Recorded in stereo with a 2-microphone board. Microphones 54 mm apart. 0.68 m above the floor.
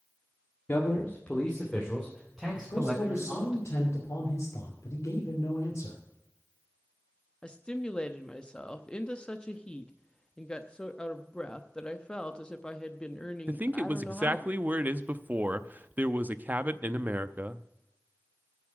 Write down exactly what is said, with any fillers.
Governors, police officials, tax collectors summoned attempt upon his thought, but he gave him no answer. I stimulated myself into such a heat and got so out of breath that I felt as if I had been earning... I think it I was exactly how. where it is before. There was a cabin in America.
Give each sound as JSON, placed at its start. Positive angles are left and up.
{"t": 0.7, "sound": "a man speaking", "side_deg": 45, "distance_m": 1.4}
{"t": 2.6, "sound": "a man speaking", "side_deg": 60, "distance_m": 2.5}
{"t": 7.4, "sound": "a woman speaking", "side_deg": 15, "distance_m": 0.7}
{"t": 13.5, "sound": "a man speaking", "side_deg": -35, "distance_m": 0.6}